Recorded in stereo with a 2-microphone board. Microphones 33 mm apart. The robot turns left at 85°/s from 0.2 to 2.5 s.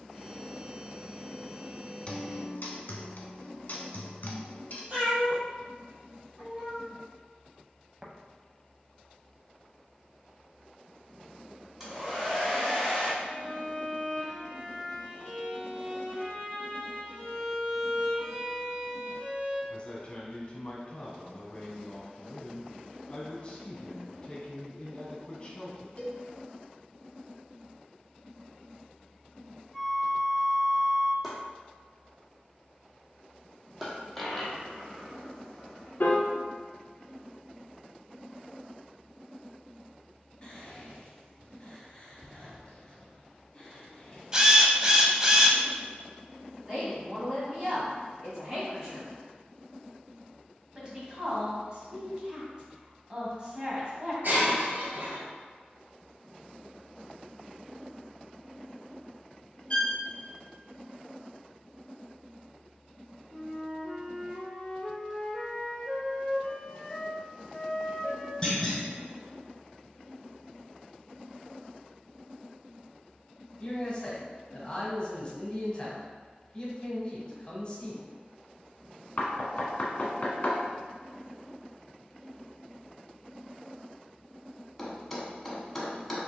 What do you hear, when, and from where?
2.1 s a guitar: 150° left, 0.7 m; by 4.8 s 110° left, 0.7 m
4.9 s a cat meowing: 30° right (ahead or behind), 1.1 m
8.0 s tapping: 25° right (ahead or behind), 0.6 m
11.8 s a hair dryer: 10° right (ahead or behind), 1.6 m
13.2 s a violin: 20° right (ahead or behind), 1.6 m
19.7 s a man speaking: 30° left (ahead or behind), 1.3 m
26.0 s a cowbell: 40° left (ahead or behind), 1.0 m
29.7 s a flute: 5° right (ahead or behind), 1.1 m
31.2 s chopping: 5° right (ahead or behind), 1.8 m
34.1 s a dropped coin: 5° left (ahead or behind), 0.7 m
36.0 s a piano: 60° left (ahead or behind), 0.6 m
40.4 s whispering: 35° left (ahead or behind), 1.3 m
44.3 s a drill: 20° right (ahead or behind), 0.6 m
46.7 s a woman speaking: 15° right (ahead or behind), 1.3 m
50.8 s a woman speaking: 30° right (ahead or behind), 1.2 m
54.2 s breaking glass: 55° right (ahead or behind), 1.1 m
59.7 s a violin: 25° left (ahead or behind), 1.0 m
63.3 s a flute: 10° left (ahead or behind), 1.1 m
68.4 s a clunk: 20° left (ahead or behind), 1.6 m
73.6 s a man speaking: 30° left (ahead or behind), 1.1 m
79.2 s knocking: 45° left (ahead or behind), 1.2 m
84.8 s a thud: 5° left (ahead or behind), 0.9 m